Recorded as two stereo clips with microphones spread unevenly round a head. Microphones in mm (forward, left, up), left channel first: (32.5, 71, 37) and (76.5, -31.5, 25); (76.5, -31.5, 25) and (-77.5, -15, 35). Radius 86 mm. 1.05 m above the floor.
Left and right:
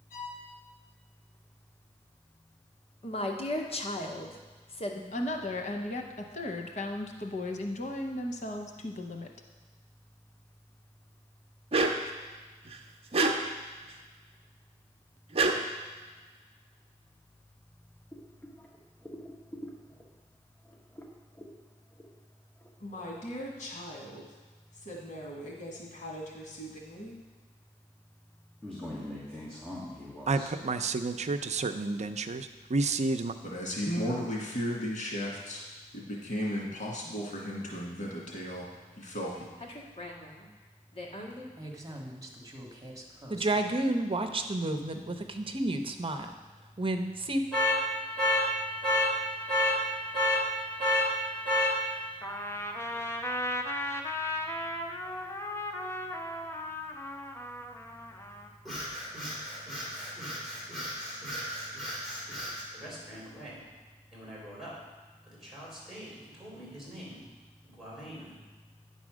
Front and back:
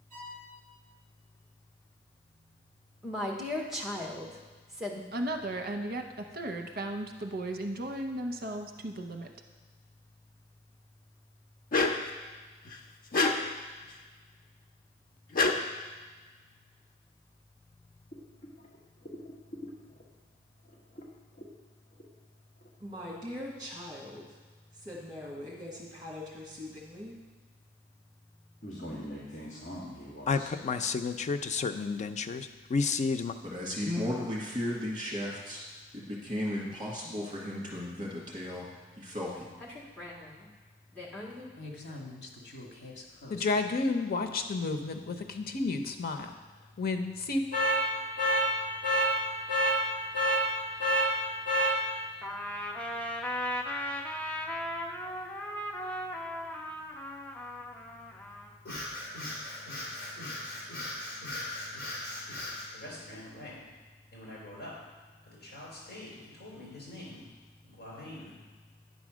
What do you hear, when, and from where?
0.1 s a violin: 115° left, 2 m
3.0 s a woman speaking: 85° left, 1.2 m
5.1 s a woman speaking: 145° left, 0.8 m
11.7 s a dog barking: 35° right, 0.7 m
18.1 s boiling: 40° left, 1.3 m
22.8 s a woman speaking: 105° left, 2 m
28.6 s a man speaking: 30° left, 2 m
30.3 s a man speaking: 50° right, 0.5 m
33.4 s a man speaking: 110° left, 2 m
39.6 s a woman speaking: 75° left, 1.7 m
41.6 s a woman speaking: 5° right, 1.8 m
43.3 s a woman speaking: 30° right, 0.8 m
47.5 s an alarm: 30° left, 3.5 m
52.2 s a trumpet: 60° left, 0.8 m
58.6 s breathing: 25° left, 3 m
62.7 s a man speaking: 20° left, 4 m